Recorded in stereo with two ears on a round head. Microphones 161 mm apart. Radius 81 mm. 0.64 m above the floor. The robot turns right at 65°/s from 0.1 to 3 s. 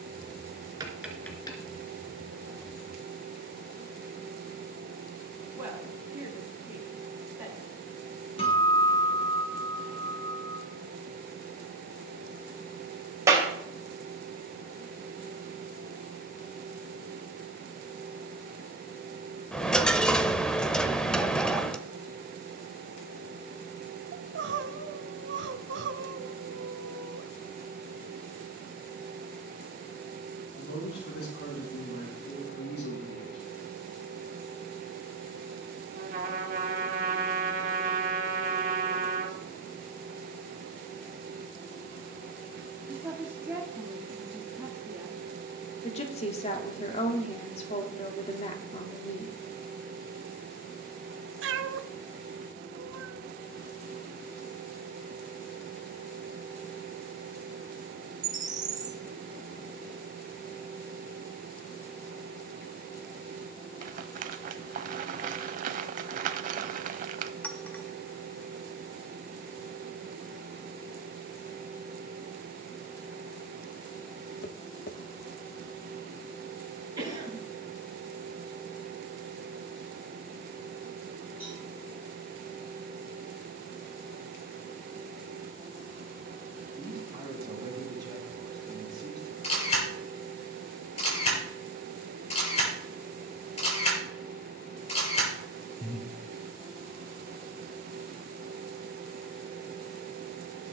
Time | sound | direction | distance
0.8 | tapping | 20° right (ahead or behind) | 1.9 m
5.5 | a woman speaking | 10° right (ahead or behind) | 5.5 m
8.4 | a guitar | 30° left (ahead or behind) | 3.5 m
13.3 | a clap | 20° right (ahead or behind) | 3 m
19.5 | a dropped coin | 5° left (ahead or behind) | 0.7 m
24.1 | crying | 70° right (ahead or behind) | 0.9 m
30.6 | a man speaking | 60° left (ahead or behind) | 5 m
35.9 | a trumpet | 50° right (ahead or behind) | 1.5 m
42.9 | a woman speaking | 10° right (ahead or behind) | 1.2 m
45.8 | a woman speaking | 35° left (ahead or behind) | 1.6 m
51.4 | a cat meowing | 70° right (ahead or behind) | 0.7 m
58.2 | a bird | 20° right (ahead or behind) | 0.9 m
63.8 | a rattle | 45° right (ahead or behind) | 0.6 m
67.4 | a clink | 10° left (ahead or behind) | 1.1 m
74.4 | tapping | 60° left (ahead or behind) | 0.9 m
77.0 | a cough | 25° right (ahead or behind) | 7 m
81.4 | a cowbell | 10° left (ahead or behind) | 7.5 m
86.8 | a man speaking | 25° right (ahead or behind) | 6 m
89.4 | a camera shutter | 35° left (ahead or behind) | 5 m
95.8 | breathing | 5° left (ahead or behind) | 2.5 m